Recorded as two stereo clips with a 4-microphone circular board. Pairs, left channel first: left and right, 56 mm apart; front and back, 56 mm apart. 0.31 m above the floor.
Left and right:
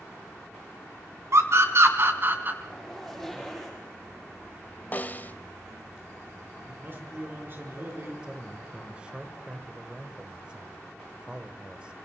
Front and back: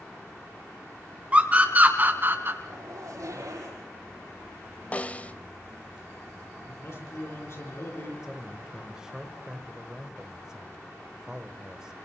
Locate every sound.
1.3 s a scream: 115° right, 3 m; by 2.5 s 140° right, 2.5 m
2.6 s a zipper: straight behind, 9 m
4.9 s a snare drum: 50° left, 0.8 m
6.7 s a man speaking: 40° right, 4.5 m
8.2 s a man speaking: 120° right, 1.3 m